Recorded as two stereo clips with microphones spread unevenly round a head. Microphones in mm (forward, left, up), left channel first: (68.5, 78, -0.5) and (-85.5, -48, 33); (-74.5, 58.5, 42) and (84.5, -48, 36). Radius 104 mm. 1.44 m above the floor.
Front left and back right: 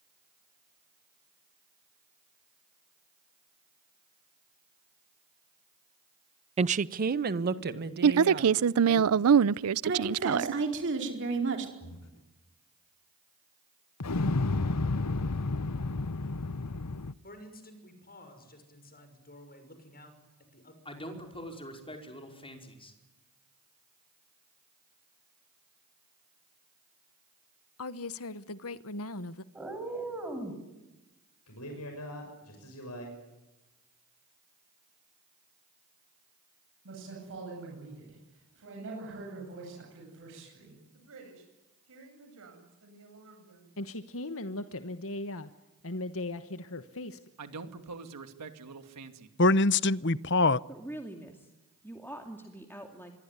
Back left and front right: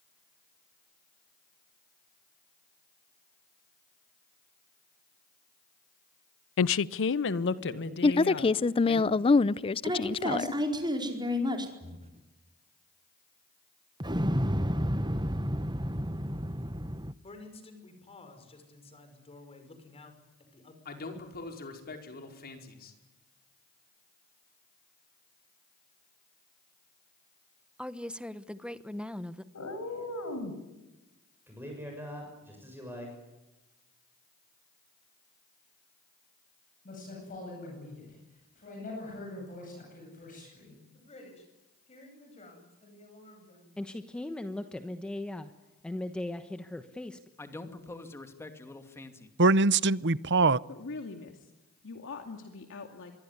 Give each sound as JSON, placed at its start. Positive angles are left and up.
{"t": 6.6, "sound": "a woman speaking", "azimuth_deg": 155, "distance_m": 0.6}
{"t": 8.0, "sound": "a woman speaking", "azimuth_deg": -150, "distance_m": 0.6}
{"t": 9.8, "sound": "a woman speaking", "azimuth_deg": -105, "distance_m": 4.5}
{"t": 11.8, "sound": "breathing", "azimuth_deg": 25, "distance_m": 2.5}
{"t": 14.0, "sound": "an explosion", "azimuth_deg": 35, "distance_m": 0.7}
{"t": 17.2, "sound": "a man speaking", "azimuth_deg": 85, "distance_m": 6.0}
{"t": 20.9, "sound": "a man speaking", "azimuth_deg": 105, "distance_m": 5.0}
{"t": 27.8, "sound": "a woman speaking", "azimuth_deg": 50, "distance_m": 1.1}
{"t": 29.5, "sound": "a cat meowing", "azimuth_deg": 140, "distance_m": 4.5}
{"t": 31.5, "sound": "a man speaking", "azimuth_deg": 45, "distance_m": 6.5}
{"t": 36.9, "sound": "a man speaking", "azimuth_deg": -165, "distance_m": 9.5}
{"t": 40.9, "sound": "a woman speaking", "azimuth_deg": -155, "distance_m": 9.0}
{"t": 43.8, "sound": "a woman speaking", "azimuth_deg": 60, "distance_m": 1.1}
{"t": 47.4, "sound": "a man speaking", "azimuth_deg": -135, "distance_m": 2.5}
{"t": 49.4, "sound": "a man speaking", "azimuth_deg": 0, "distance_m": 0.6}
{"t": 50.7, "sound": "a woman speaking", "azimuth_deg": 120, "distance_m": 2.5}